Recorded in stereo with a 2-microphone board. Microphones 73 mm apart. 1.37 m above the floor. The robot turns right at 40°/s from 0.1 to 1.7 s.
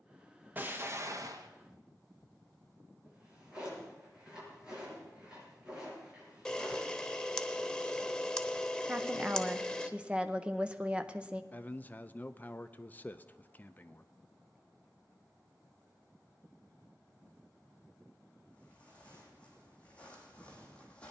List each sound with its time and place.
0.6 s an explosion: 150° right, 0.9 m; by 1.5 s 115° right, 0.9 m
3.0 s a drawer: 15° right (ahead or behind), 6.5 m
6.5 s a camera shutter: 10° left (ahead or behind), 0.8 m
8.9 s a woman speaking: 15° right (ahead or behind), 0.8 m
11.5 s a man speaking: 25° left (ahead or behind), 0.5 m
18.5 s footsteps: 20° left (ahead or behind), 4 m; by 21.1 s 15° left (ahead or behind), 2.5 m